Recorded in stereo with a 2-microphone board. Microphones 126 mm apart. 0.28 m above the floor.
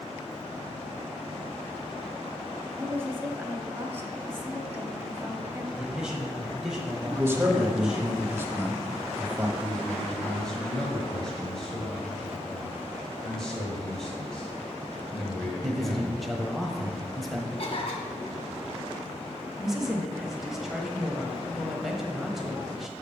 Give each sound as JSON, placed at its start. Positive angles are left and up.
{"t": 2.8, "sound": "a woman speaking", "side_deg": -20, "distance_m": 1.2}
{"t": 5.7, "sound": "a man speaking", "side_deg": -5, "distance_m": 1.6}
{"t": 7.0, "sound": "a man speaking", "side_deg": -20, "distance_m": 1.1}
{"t": 9.6, "sound": "a man speaking", "side_deg": 5, "distance_m": 1.8}
{"t": 15.6, "sound": "a man speaking", "side_deg": 0, "distance_m": 1.1}
{"t": 17.6, "sound": "a cough", "side_deg": 50, "distance_m": 1.5}
{"t": 19.6, "sound": "a woman speaking", "side_deg": -5, "distance_m": 1.1}